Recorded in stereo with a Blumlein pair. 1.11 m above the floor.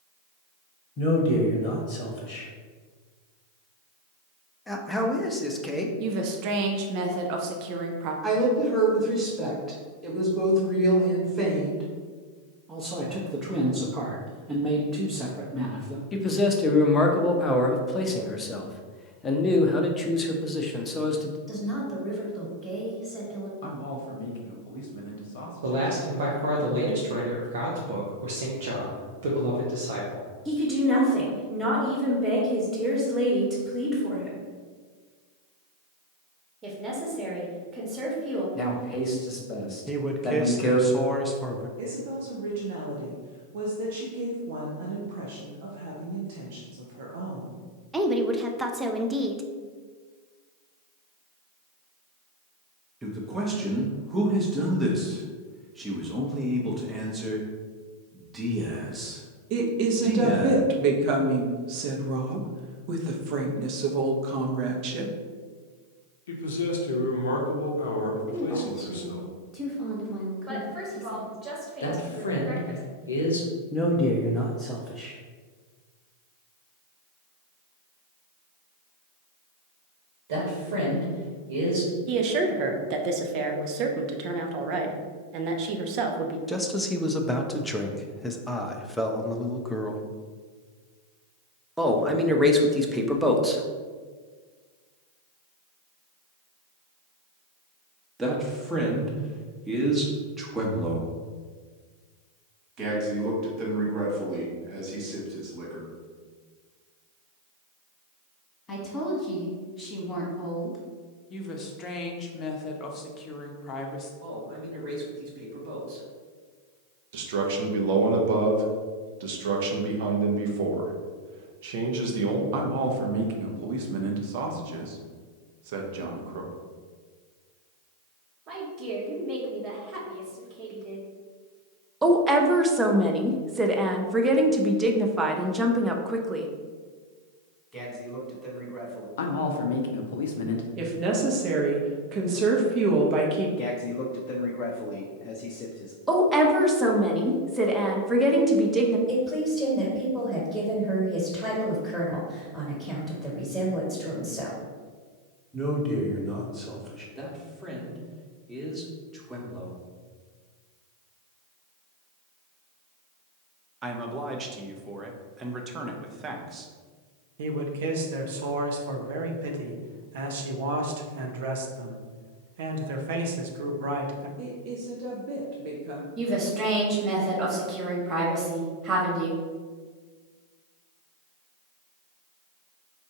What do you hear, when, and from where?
1.0 s a man speaking: 35° left, 1.0 m
4.7 s a man speaking: 5° left, 0.6 m
6.0 s a woman speaking: 45° right, 0.5 m
8.2 s a woman speaking: straight ahead, 1.4 m
12.7 s a man speaking: 15° right, 0.9 m
16.1 s a man speaking: 20° left, 0.7 m
21.5 s a woman speaking: straight ahead, 1.5 m
23.6 s a man speaking: 55° left, 1.0 m
25.6 s a man speaking: 60° right, 0.7 m
30.4 s a woman speaking: 10° right, 1.3 m
36.6 s a woman speaking: 20° right, 1.3 m
38.5 s a man speaking: 20° left, 1.1 m
39.9 s a man speaking: 5° right, 0.5 m
41.8 s a woman speaking: 55° right, 0.6 m
47.9 s a woman speaking: 5° right, 0.5 m
53.0 s a man speaking: 10° right, 0.8 m
59.5 s a woman speaking: 40° right, 0.8 m
66.3 s a man speaking: 65° left, 0.8 m
68.3 s a woman speaking: 15° left, 1.2 m
70.5 s a woman speaking: 30° right, 1.4 m
71.8 s a man speaking: 70° left, 0.8 m
73.7 s a man speaking: 5° left, 0.6 m
80.3 s a man speaking: 60° right, 1.4 m
82.1 s a woman speaking: 40° right, 0.6 m
86.5 s a man speaking: 5° left, 0.5 m
91.8 s a man speaking: 5° right, 0.6 m
98.2 s a man speaking: 10° right, 1.0 m
102.8 s a man speaking: 35° right, 1.4 m
108.7 s a woman speaking: 20° left, 1.3 m
111.3 s a woman speaking: 30° left, 0.8 m
114.2 s a man speaking: 50° right, 1.5 m
117.1 s a man speaking: 55° right, 0.7 m
122.5 s a man speaking: 50° right, 0.8 m
128.5 s a woman speaking: 40° right, 1.1 m
132.0 s a woman speaking: 10° right, 0.6 m
137.7 s a man speaking: 5° left, 1.6 m
139.2 s a man speaking: 60° left, 0.6 m
140.8 s a woman speaking: 30° right, 0.8 m
143.6 s a man speaking: 35° left, 0.6 m
146.1 s a woman speaking: 5° right, 0.9 m
149.1 s a woman speaking: 5° right, 1.5 m
155.5 s a man speaking: straight ahead, 1.3 m
157.2 s a man speaking: 5° right, 1.2 m
163.8 s a man speaking: 20° right, 0.7 m
167.4 s a man speaking: 55° right, 0.6 m
174.4 s a woman speaking: 45° right, 0.6 m
176.2 s a woman speaking: 25° right, 1.3 m